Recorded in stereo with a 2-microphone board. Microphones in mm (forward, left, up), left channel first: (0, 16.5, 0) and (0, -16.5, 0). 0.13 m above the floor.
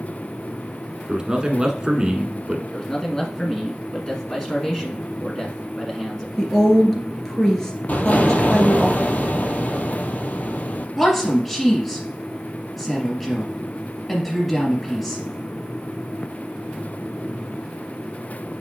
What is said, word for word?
There was nothing left for me but there was nothing left for me but death by starvation or death by the hands of the old priest clutched by the altar. "Want some cheese?" said old Joe, and threw down a piece.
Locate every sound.
1.1 s a man speaking: 25° right (ahead or behind), 1.1 m
2.7 s a man speaking: 20° left (ahead or behind), 1.2 m
6.4 s a woman speaking: 15° left (ahead or behind), 2 m
7.9 s an explosion: 55° left (ahead or behind), 0.7 m
11.0 s a woman speaking: 10° left (ahead or behind), 2.5 m